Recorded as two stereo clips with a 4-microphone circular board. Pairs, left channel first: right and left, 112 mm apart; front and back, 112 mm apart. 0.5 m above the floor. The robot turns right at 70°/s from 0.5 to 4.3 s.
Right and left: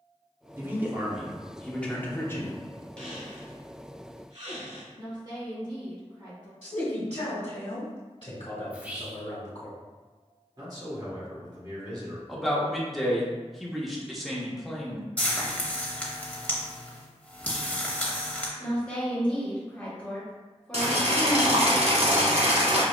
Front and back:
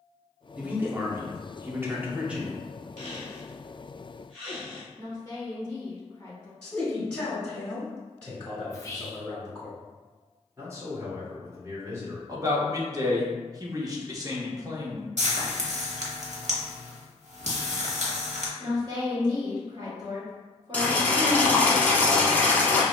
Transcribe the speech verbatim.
Leaving the army, he returned to Virginia. Not they, indeed, cried Thorpe. Sneaky tattletale! Tim called out from somewhere around the court. Not so, however, with a mere visitor. About midday, he reached a sandy plain. Not they, indeed, cried Thorpe. For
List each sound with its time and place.
0.6 s a man speaking: 125° left, 0.7 m; by 2.6 s 95° right, 0.7 m
3.0 s a squeak: 10° right, 1.7 m; by 4.9 s 85° left, 1.7 m
5.0 s a woman speaking: 55° left, 1.6 m
6.6 s a man speaking: 75° right, 1.1 m
8.7 s whispering: 25° left, 0.8 m
10.6 s a man speaking: 125° left, 1.5 m
12.3 s a man speaking: straight behind, 0.7 m
15.2 s frying: 170° right, 0.8 m
18.6 s a woman speaking: 165° right, 1.5 m
20.7 s boiling: 75° left, 0.7 m